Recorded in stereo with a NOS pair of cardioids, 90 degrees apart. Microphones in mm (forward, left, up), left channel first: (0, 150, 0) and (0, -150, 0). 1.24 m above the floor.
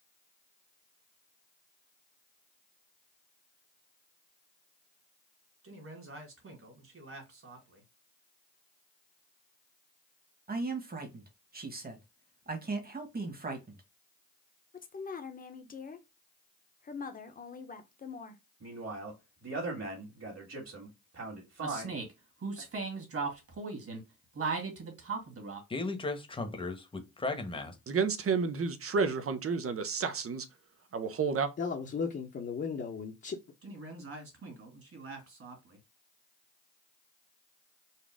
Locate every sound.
5.6 s a man speaking: 40° right, 2 m
10.5 s a man speaking: 30° right, 1.6 m
14.7 s a woman speaking: 25° left, 1.1 m
18.6 s a man speaking: 45° right, 2.0 m
21.6 s a man speaking: 45° right, 2.5 m
25.7 s a man speaking: 15° left, 1.2 m
27.9 s a man speaking: 45° right, 0.8 m
31.6 s a man speaking: 35° left, 1.0 m
33.6 s a man speaking: 45° right, 2.5 m